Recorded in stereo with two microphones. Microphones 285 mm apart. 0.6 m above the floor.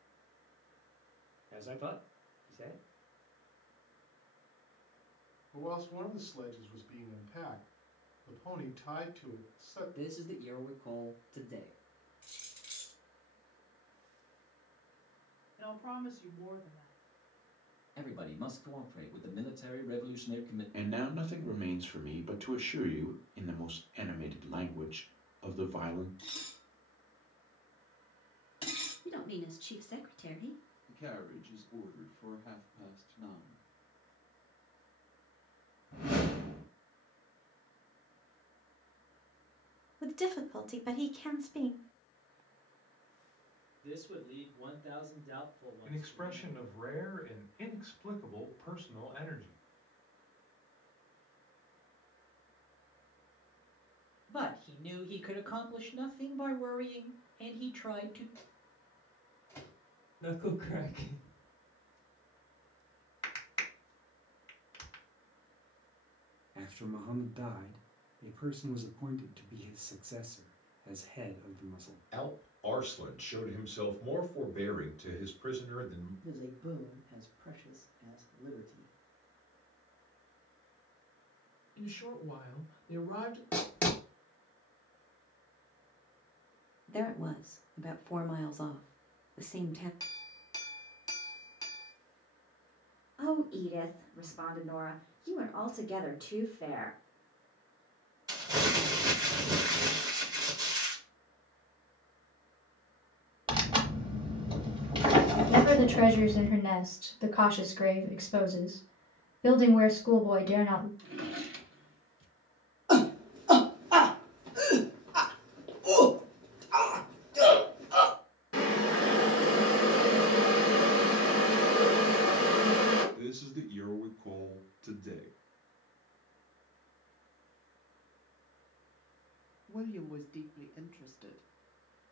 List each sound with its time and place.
1.5 s a man speaking: 25° right (ahead or behind), 0.6 m
5.5 s a man speaking: 20° left (ahead or behind), 1.5 m
9.9 s a man speaking: 25° left (ahead or behind), 0.6 m
12.2 s keys jangling: 20° left (ahead or behind), 1.4 m
15.6 s a woman speaking: 35° left (ahead or behind), 1.2 m
18.0 s a man speaking: 15° left (ahead or behind), 0.9 m
20.7 s a man speaking: 20° right (ahead or behind), 0.8 m
26.2 s dishes clattering: 20° left (ahead or behind), 0.6 m
29.1 s a woman speaking: 40° left (ahead or behind), 0.9 m
30.9 s a woman speaking: 20° left (ahead or behind), 1.0 m
35.9 s a whoosh: 55° left (ahead or behind), 1.2 m
40.0 s a woman speaking: centre (ahead or behind), 0.8 m
43.8 s a man speaking: 35° right (ahead or behind), 1.2 m
45.8 s a man speaking: 5° left (ahead or behind), 1.5 m
54.3 s a man speaking: 5° left (ahead or behind), 1.0 m
58.4 s a microwave: 10° left (ahead or behind), 1.2 m
60.2 s a crack: 15° left (ahead or behind), 1.5 m
66.5 s a man speaking: 20° right (ahead or behind), 0.6 m
72.1 s a man speaking: 25° left (ahead or behind), 1.6 m
76.2 s a man speaking: 15° right (ahead or behind), 1.3 m
81.8 s a woman speaking: 60° left (ahead or behind), 1.1 m
83.5 s writing: 5° left (ahead or behind), 0.9 m
86.9 s a woman speaking: 5° left (ahead or behind), 0.7 m
90.0 s a clink: 15° left (ahead or behind), 0.5 m
93.2 s a woman speaking: 15° left (ahead or behind), 1.3 m
98.3 s crumpling: 15° right (ahead or behind), 0.7 m
103.5 s tearing paper: 15° right (ahead or behind), 0.9 m
105.5 s a woman speaking: 30° left (ahead or behind), 1.5 m
111.0 s a drawer: 45° right (ahead or behind), 0.6 m
112.9 s a shout: 15° right (ahead or behind), 1.0 m
118.5 s boiling: 55° left (ahead or behind), 1.2 m
123.2 s a man speaking: 40° right (ahead or behind), 0.8 m
129.7 s a woman speaking: 5° left (ahead or behind), 0.6 m